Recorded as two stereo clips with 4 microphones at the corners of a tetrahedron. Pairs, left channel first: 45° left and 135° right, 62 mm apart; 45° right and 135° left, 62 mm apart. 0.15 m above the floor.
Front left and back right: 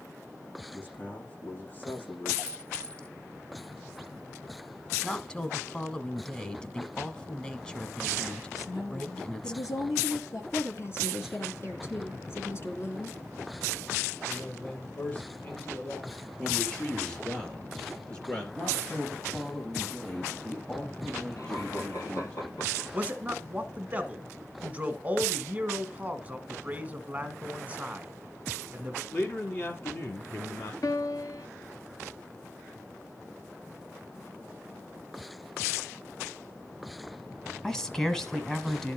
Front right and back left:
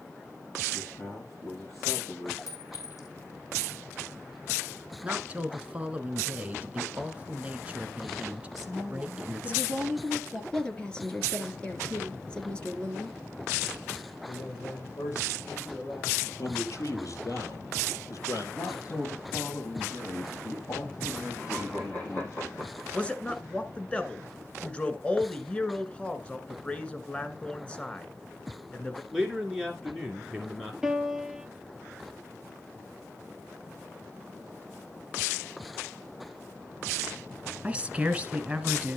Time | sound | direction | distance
0.7 | a man speaking | 15° right | 8 m
2.5 | a clink | 20° right | 3.5 m
5.0 | a woman speaking | 100° left | 1.1 m
8.5 | a woman speaking | 45° left | 3 m
10.5 | a woman speaking | 25° left | 2 m
14.2 | a man speaking | 15° right | 5 m
16.4 | a man speaking | 25° right | 3 m
18.6 | a woman speaking | 25° right | 4 m
21.4 | laughter | 15° left | 5 m
22.9 | a man speaking | 95° right | 1.5 m
29.1 | a man speaking | 45° left | 1.7 m
30.8 | a piano | 55° left | 1.0 m
37.6 | a woman speaking | 110° left | 1.6 m